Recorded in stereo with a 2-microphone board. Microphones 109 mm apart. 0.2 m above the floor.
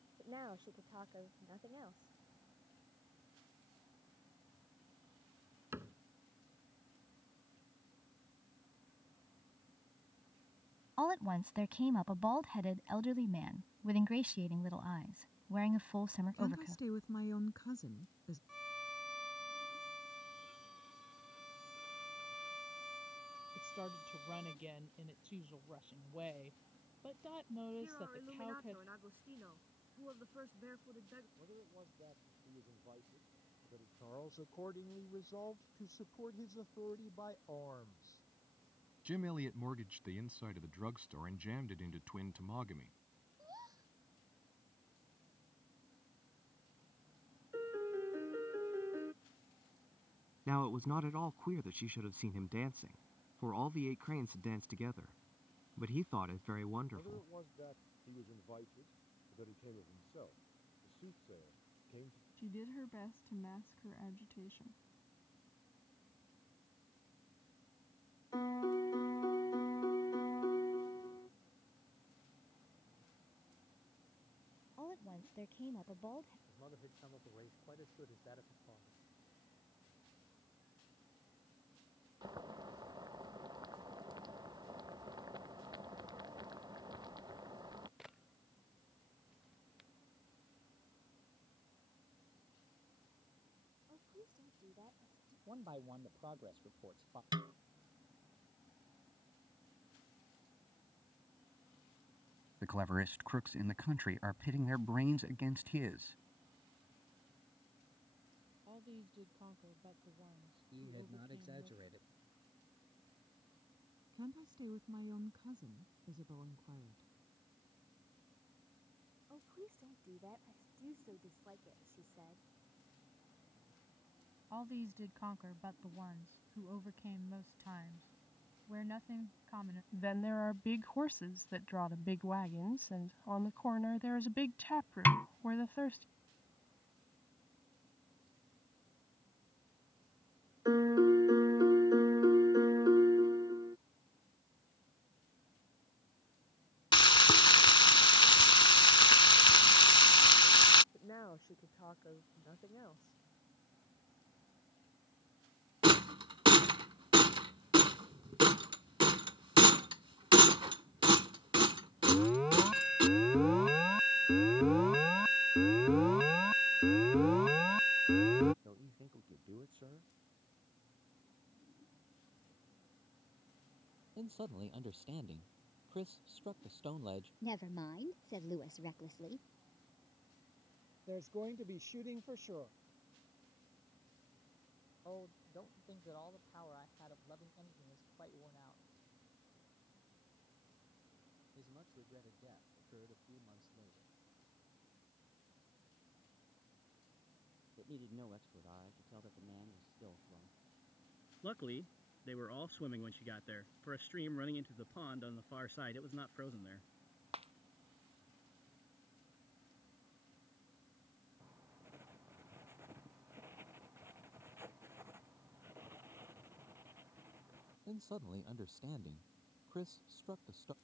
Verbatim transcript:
but now she could talk of nothing else. All at once there came up a bald-headed elderly man with ingratiating little eyes, wearing a full summer Can't overcoat. I stay with my own cousin? Is it started to run again in its usual rushing way, but Dot noticed Here that the cow had... and Agostino, two of the first barefooted beggars. Whether it was that he was invited, Little Charles accordingly resolved to support his authority by arms. Jim Elliot mortgaged the inside of the drugstore and jammed it into twin Temagami. Now, it was not at all queer that she should have seen him dancing, for all the eight cranes had danced together. But he thought it very wonderful. Whether it was that he was invited, or that he came of himself, the soothsayer came to... She did her best to mask her agitation. All at once there came up a bald... His mother had come up a race quite as good as that of his father. Do that. One by one, the progress reports followed. The cleverest crooks in the country are pitting their brains against his. All these did conquer, but the ones. You had not exaggerated. Can't I stay with my own cousin? Isabel inquired. Oh, please don't do that. I do so dislike it, she said. All these did conquer but the ones who overcame most times, where nothing common. Then there are big horses that draw the big wagons, and on the corner there is a big tap room where the thirsty... But now she could talk of nothing else. Then suddenly understanding, Chris struck the stone ledge. Never mind, said Lewis recklessly. There's going to be shooting for sure. Oh, don't think that all the power I had of loving anything is quite worn out. His much regretted death occurred a few months later. It needed no expert eye to tell that the man was still drunk. Luckily, they were all swimming when she got there. For a stream running into the pond on the far side, it was not frozen there. Then suddenly understanding, Chris struck the stone.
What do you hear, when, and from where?
0.2 s a woman speaking: 45° right (ahead or behind)
5.7 s a cupboard door: 25° right (ahead or behind)
11.0 s a woman speaking: 15° right (ahead or behind)
16.3 s a woman speaking: 40° left (ahead or behind)
18.5 s a violin: 5° right (ahead or behind)
23.6 s a woman speaking: 10° right (ahead or behind)
27.8 s a woman speaking: 20° right (ahead or behind)
31.4 s a man speaking: 80° right
34.0 s a man speaking: 35° left (ahead or behind)
39.0 s a man speaking: 15° right (ahead or behind)
43.4 s a gasp: 40° right (ahead or behind)
47.5 s a piano: 25° right (ahead or behind)
50.5 s a man speaking: 15° right (ahead or behind)
56.9 s a man speaking: 75° left (ahead or behind)
62.4 s a woman speaking: 20° left (ahead or behind)
68.3 s a piano: 40° left (ahead or behind)
74.8 s a woman speaking: 20° left (ahead or behind)
76.5 s a man speaking: 40° left (ahead or behind)
82.2 s boiling: 40° right (ahead or behind)
88.0 s a camera shutter: 5° right (ahead or behind)
93.9 s a woman speaking: 45° right (ahead or behind)
95.5 s a man speaking: 50° right (ahead or behind)
97.3 s a snare drum: 45° right (ahead or behind)
102.6 s a man speaking: 20° right (ahead or behind)
108.7 s a woman speaking: 60° right (ahead or behind)
110.7 s a man speaking: 50° right (ahead or behind)
114.1 s a woman speaking: 50° right (ahead or behind)
119.3 s a woman speaking: 25° right (ahead or behind)
124.5 s a woman speaking: 25° right (ahead or behind)
129.9 s a woman speaking: 20° left (ahead or behind)
135.1 s a snare drum: 20° left (ahead or behind)
140.7 s a piano: 40° right (ahead or behind)
146.9 s frying: 55° left (ahead or behind)
150.9 s a woman speaking: 40° left (ahead or behind)
155.8 s a rattle: 60° right (ahead or behind)
162.1 s an alarm: 5° right (ahead or behind)
168.6 s a man speaking: 55° right (ahead or behind)
174.2 s a man speaking: 80° right
177.4 s a woman speaking: 35° left (ahead or behind)
181.1 s a woman speaking: 30° right (ahead or behind)
185.1 s a man speaking: 40° left (ahead or behind)
191.6 s a man speaking: 50° right (ahead or behind)
197.8 s a man speaking: 55° right (ahead or behind)
201.4 s a man speaking: 20° left (ahead or behind)
207.3 s breaking glass: 80° right
211.4 s writing: 25° right (ahead or behind)
217.9 s a man speaking: 40° right (ahead or behind)